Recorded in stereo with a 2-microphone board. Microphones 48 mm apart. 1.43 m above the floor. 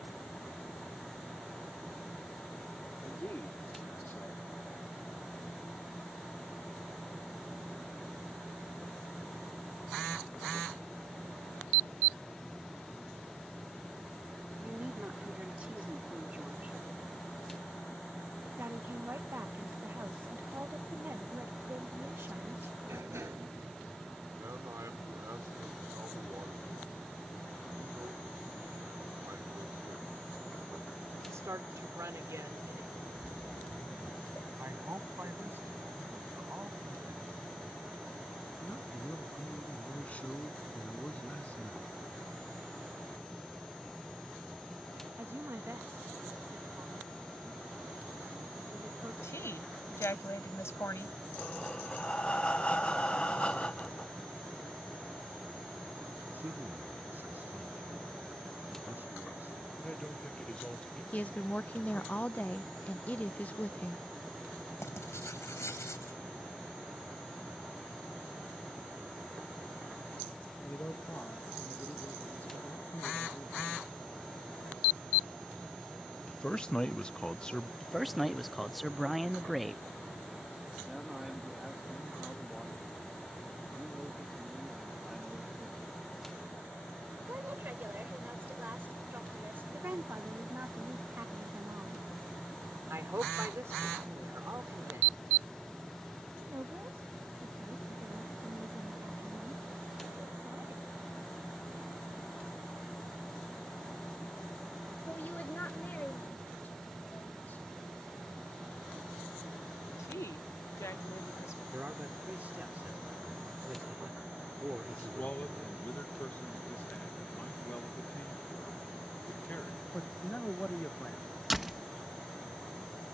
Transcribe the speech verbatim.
Indeed. You need not hinder and tease me, Queen George. Daddy came right back into the house and called up the men who had been moonshiners. Then I am to ask them to tell the water. He started to run again. I hope by this all not your community more so than it was last night. I do my best, said Father. Oh, tea, ejaculated Miss Corny. I don't think it is altogether. He has been working there all day, and Edith is with him. Without pause, First night was called Sir. First night was called Sir Brian the Great. Then I am to ask him how the water. You know the tea, I know the tea. Poor old regular who melts the glass with the doctorless. The grandfather was not the least happy with them all. I hope by this time we are all convinced. Noble? So you would not marry me? There are but three steps that with the liquor, or it's swallowed and withered person is had and might well have obtained the carriage. But now what are your plans?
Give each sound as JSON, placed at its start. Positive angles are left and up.
{"t": 3.0, "sound": "a man speaking", "side_deg": 50}
{"t": 14.6, "sound": "a woman speaking", "side_deg": -25}
{"t": 18.6, "sound": "a woman speaking", "side_deg": -50}
{"t": 22.8, "sound": "a sliding door", "side_deg": -65}
{"t": 24.4, "sound": "a man speaking", "side_deg": -80}
{"t": 31.2, "sound": "a woman speaking", "side_deg": -70}
{"t": 33.0, "sound": "a splash", "side_deg": 30}
{"t": 34.6, "sound": "a man speaking", "side_deg": -50}
{"t": 38.6, "sound": "a man speaking", "side_deg": 30}
{"t": 45.2, "sound": "a woman speaking", "side_deg": -60}
{"t": 49.2, "sound": "a woman speaking", "side_deg": 65}
{"t": 51.4, "sound": "breathing", "side_deg": 25}
{"t": 56.3, "sound": "a man speaking", "side_deg": -40}
{"t": 59.8, "sound": "a man speaking", "side_deg": 20}
{"t": 61.1, "sound": "a woman speaking", "side_deg": 35}
{"t": 64.8, "sound": "writing", "side_deg": 70}
{"t": 70.6, "sound": "a man speaking", "side_deg": 40}
{"t": 76.3, "sound": "a man speaking", "side_deg": 15}
{"t": 77.8, "sound": "a man speaking", "side_deg": 0}
{"t": 80.9, "sound": "a man speaking", "side_deg": -10}
{"t": 87.3, "sound": "a woman speaking", "side_deg": -45}
{"t": 89.7, "sound": "a woman speaking", "side_deg": -50}
{"t": 92.9, "sound": "a man speaking", "side_deg": -60}
{"t": 96.3, "sound": "a woman speaking", "side_deg": -60}
{"t": 105.1, "sound": "a woman speaking", "side_deg": 40}
{"t": 110.0, "sound": "a woman speaking", "side_deg": 75}
{"t": 111.7, "sound": "a man speaking", "side_deg": -35}
{"t": 114.9, "sound": "a man speaking", "side_deg": 35}
{"t": 119.9, "sound": "a man speaking", "side_deg": 30}
{"t": 121.5, "sound": "a door slam", "side_deg": -5}